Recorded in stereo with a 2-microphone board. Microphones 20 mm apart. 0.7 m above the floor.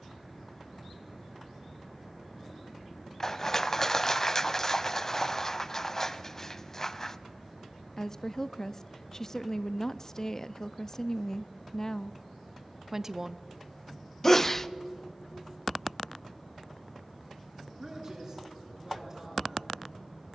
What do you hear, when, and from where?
3.2 s crushing: 15° left (ahead or behind), 0.6 m
8.0 s a woman speaking: 30° left (ahead or behind), 0.6 m
12.9 s a woman speaking: 15° right (ahead or behind), 0.7 m
14.2 s a sneeze: 25° left (ahead or behind), 0.5 m
17.8 s a man speaking: 30° right (ahead or behind), 8.5 m